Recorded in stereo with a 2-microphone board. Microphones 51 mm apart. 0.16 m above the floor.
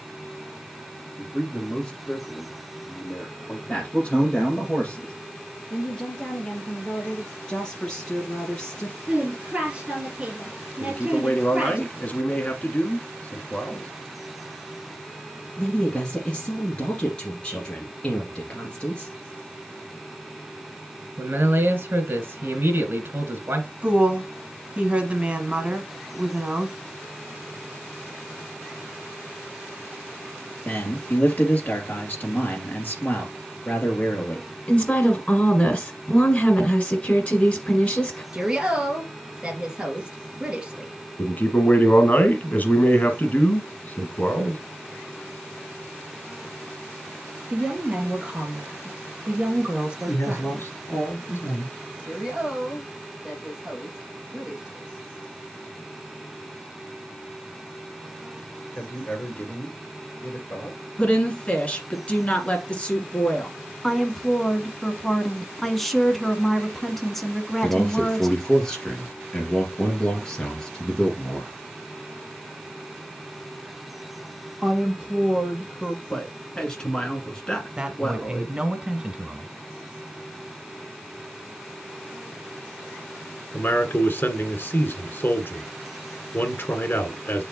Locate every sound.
1.2 s a man speaking: 15° left (ahead or behind), 5 m
3.7 s a man speaking: 25° left (ahead or behind), 6 m
5.7 s a woman speaking: 10° left (ahead or behind), 4 m
7.5 s a woman speaking: 15° left (ahead or behind), 3.5 m
9.1 s a woman speaking: 25° right (ahead or behind), 4 m
10.8 s a man speaking: 35° left (ahead or behind), 1.4 m
15.6 s a woman speaking: 20° left (ahead or behind), 2 m
21.2 s a man speaking: 50° right (ahead or behind), 1.7 m
23.8 s a woman speaking: 25° right (ahead or behind), 1.4 m
30.6 s a man speaking: 40° left (ahead or behind), 2.5 m
34.7 s a woman speaking: 30° left (ahead or behind), 1.5 m
38.3 s a woman speaking: 15° right (ahead or behind), 2.5 m
41.2 s a man speaking: 40° left (ahead or behind), 1.9 m
47.5 s a woman speaking: 20° right (ahead or behind), 2 m
50.1 s a man speaking: 50° left (ahead or behind), 3 m
52.0 s a woman speaking: 5° right (ahead or behind), 6.5 m
58.8 s a man speaking: 30° left (ahead or behind), 3.5 m
61.0 s a woman speaking: 25° left (ahead or behind), 2.5 m
63.8 s a woman speaking: 5° left (ahead or behind), 1.2 m
67.6 s a man speaking: 15° left (ahead or behind), 3.5 m
74.6 s a woman speaking: centre (ahead or behind), 6 m
76.1 s a man speaking: 20° left (ahead or behind), 2 m
77.8 s a man speaking: 15° right (ahead or behind), 1.1 m
83.5 s a man speaking: 50° left (ahead or behind), 1.6 m